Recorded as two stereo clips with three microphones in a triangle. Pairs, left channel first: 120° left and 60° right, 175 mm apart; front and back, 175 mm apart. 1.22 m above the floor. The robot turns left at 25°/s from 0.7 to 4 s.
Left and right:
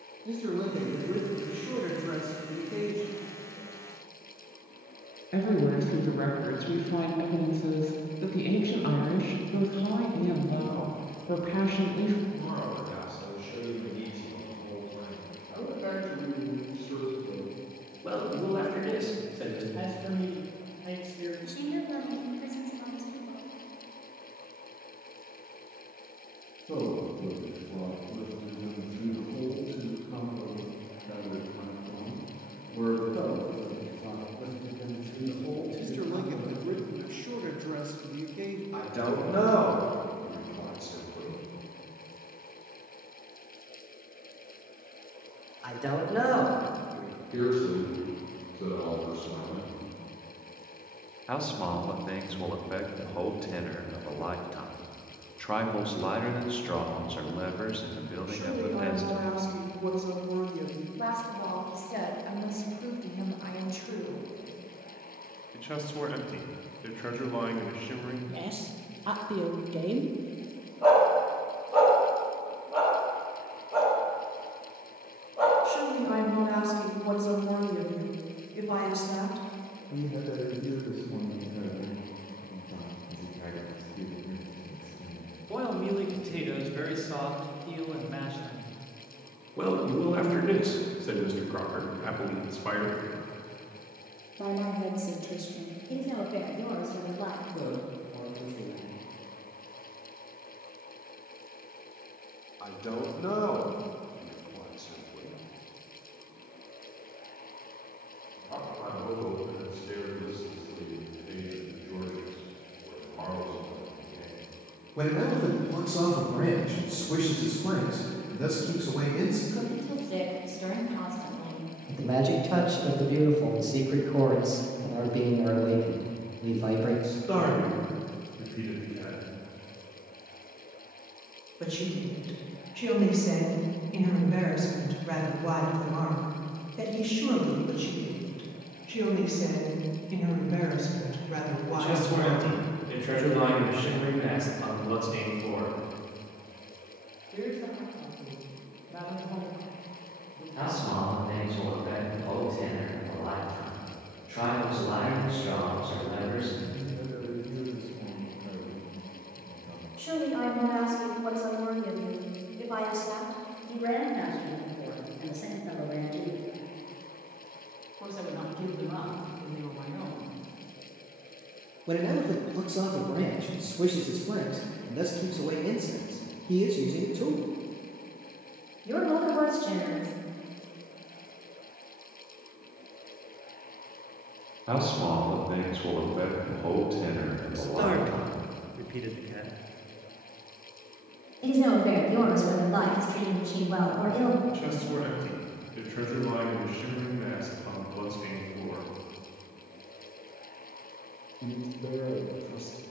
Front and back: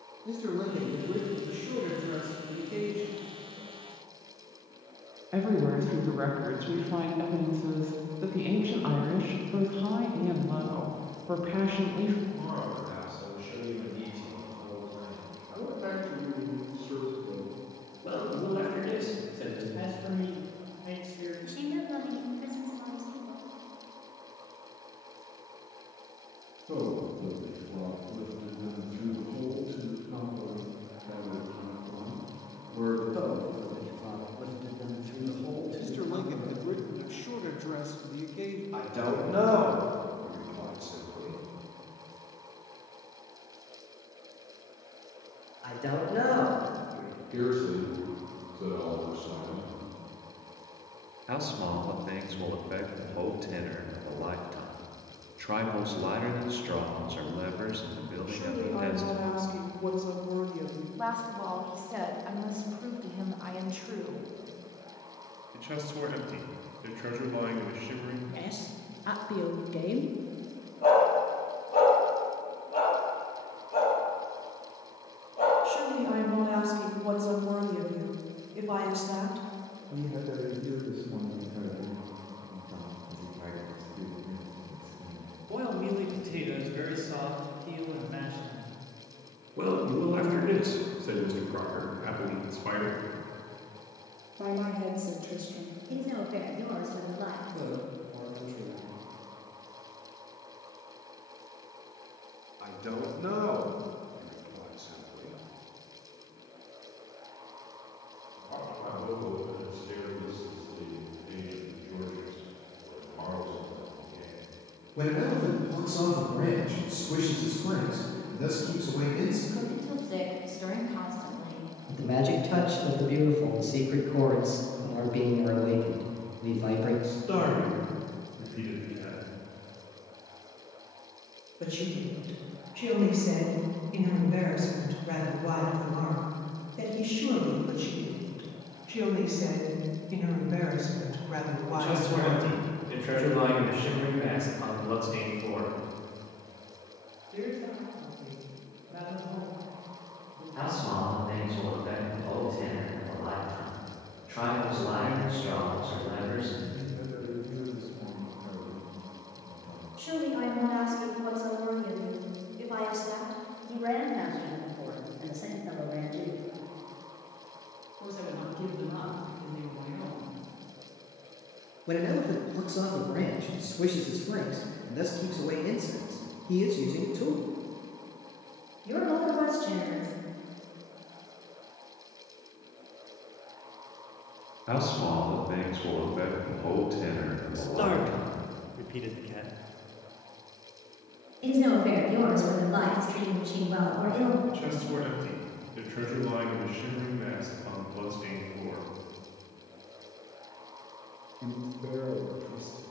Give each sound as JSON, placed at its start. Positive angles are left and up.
{"t": 0.2, "sound": "a man speaking", "azimuth_deg": -115, "distance_m": 0.9}
{"t": 5.3, "sound": "a woman speaking", "azimuth_deg": 105, "distance_m": 0.7}
{"t": 12.3, "sound": "a man speaking", "azimuth_deg": 110, "distance_m": 2.5}
{"t": 15.5, "sound": "a man speaking", "azimuth_deg": 130, "distance_m": 2.5}
{"t": 18.0, "sound": "a man speaking", "azimuth_deg": 25, "distance_m": 2.5}
{"t": 19.7, "sound": "a man speaking", "azimuth_deg": 15, "distance_m": 1.3}
{"t": 21.4, "sound": "a woman speaking", "azimuth_deg": 140, "distance_m": 0.9}
{"t": 26.7, "sound": "a man speaking", "azimuth_deg": 165, "distance_m": 1.5}
{"t": 33.1, "sound": "a man speaking", "azimuth_deg": 90, "distance_m": 1.7}
{"t": 35.8, "sound": "a man speaking", "azimuth_deg": -40, "distance_m": 0.6}
{"t": 38.7, "sound": "a man speaking", "azimuth_deg": 135, "distance_m": 1.7}
{"t": 45.6, "sound": "a man speaking", "azimuth_deg": 25, "distance_m": 1.3}
{"t": 47.3, "sound": "a man speaking", "azimuth_deg": 145, "distance_m": 1.4}
{"t": 51.3, "sound": "a man speaking", "azimuth_deg": -155, "distance_m": 0.7}
{"t": 58.3, "sound": "a woman speaking", "azimuth_deg": -40, "distance_m": 0.8}
{"t": 61.0, "sound": "a woman speaking", "azimuth_deg": 100, "distance_m": 0.8}
{"t": 65.5, "sound": "a man speaking", "azimuth_deg": -155, "distance_m": 0.7}
{"t": 68.3, "sound": "a woman speaking", "azimuth_deg": -5, "distance_m": 0.6}
{"t": 70.8, "sound": "a dog barking", "azimuth_deg": 25, "distance_m": 2.5}
{"t": 75.6, "sound": "a woman speaking", "azimuth_deg": 130, "distance_m": 1.2}
{"t": 79.9, "sound": "a man speaking", "azimuth_deg": 130, "distance_m": 0.6}
{"t": 85.5, "sound": "a man speaking", "azimuth_deg": -155, "distance_m": 1.0}
{"t": 89.6, "sound": "a man speaking", "azimuth_deg": -155, "distance_m": 1.3}
{"t": 94.4, "sound": "a woman speaking", "azimuth_deg": 145, "distance_m": 1.9}
{"t": 95.9, "sound": "a woman speaking", "azimuth_deg": 165, "distance_m": 0.7}
{"t": 97.5, "sound": "a man speaking", "azimuth_deg": 155, "distance_m": 0.8}
{"t": 102.6, "sound": "a man speaking", "azimuth_deg": -175, "distance_m": 0.7}
{"t": 108.4, "sound": "a man speaking", "azimuth_deg": 45, "distance_m": 3.0}
{"t": 115.0, "sound": "a man speaking", "azimuth_deg": 35, "distance_m": 1.2}
{"t": 119.5, "sound": "a woman speaking", "azimuth_deg": 65, "distance_m": 1.1}
{"t": 121.9, "sound": "a man speaking", "azimuth_deg": 10, "distance_m": 1.2}
{"t": 127.0, "sound": "a man speaking", "azimuth_deg": 45, "distance_m": 1.3}
{"t": 131.6, "sound": "a woman speaking", "azimuth_deg": 30, "distance_m": 2.5}
{"t": 137.7, "sound": "a woman speaking", "azimuth_deg": 75, "distance_m": 1.9}
{"t": 141.7, "sound": "a man speaking", "azimuth_deg": 75, "distance_m": 2.5}
{"t": 147.3, "sound": "a woman speaking", "azimuth_deg": -165, "distance_m": 1.2}
{"t": 150.6, "sound": "a man speaking", "azimuth_deg": 80, "distance_m": 2.5}
{"t": 156.7, "sound": "a man speaking", "azimuth_deg": -25, "distance_m": 1.2}
{"t": 160.0, "sound": "a woman speaking", "azimuth_deg": -160, "distance_m": 2.0}
{"t": 163.7, "sound": "a woman speaking", "azimuth_deg": 110, "distance_m": 1.0}
{"t": 168.0, "sound": "a woman speaking", "azimuth_deg": 20, "distance_m": 1.7}
{"t": 171.9, "sound": "a man speaking", "azimuth_deg": 0, "distance_m": 0.6}
{"t": 178.8, "sound": "a woman speaking", "azimuth_deg": 20, "distance_m": 2.5}
{"t": 184.7, "sound": "a man speaking", "azimuth_deg": 0, "distance_m": 0.9}
{"t": 187.6, "sound": "a man speaking", "azimuth_deg": -45, "distance_m": 0.7}
{"t": 191.4, "sound": "a woman speaking", "azimuth_deg": -170, "distance_m": 1.7}
{"t": 194.5, "sound": "a man speaking", "azimuth_deg": 140, "distance_m": 1.7}
{"t": 201.4, "sound": "a man speaking", "azimuth_deg": 110, "distance_m": 0.6}